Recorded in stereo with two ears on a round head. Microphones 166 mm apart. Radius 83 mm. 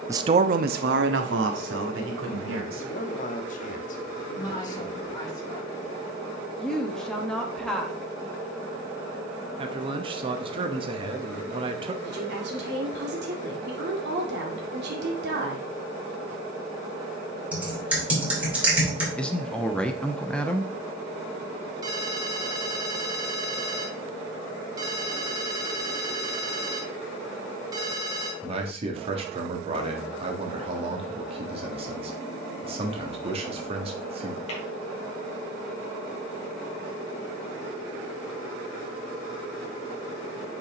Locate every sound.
0.1 s a man speaking: 15° right (ahead or behind), 0.5 m; by 2.8 s 80° right, 2.5 m
2.7 s a man speaking: 45° left (ahead or behind), 1.2 m
4.4 s a woman speaking: 20° left (ahead or behind), 4.5 m
6.6 s a woman speaking: 5° left (ahead or behind), 1.1 m
9.6 s a man speaking: 30° right (ahead or behind), 0.9 m
12.0 s a woman speaking: 65° right (ahead or behind), 2.5 m
17.5 s typing on a keyboard: 10° right (ahead or behind), 2.5 m
19.2 s a man speaking: 5° left (ahead or behind), 0.7 m
21.8 s a ringtone: 20° right (ahead or behind), 1.9 m
28.4 s a man speaking: 35° right (ahead or behind), 1.7 m
34.5 s tapping: 35° left (ahead or behind), 4 m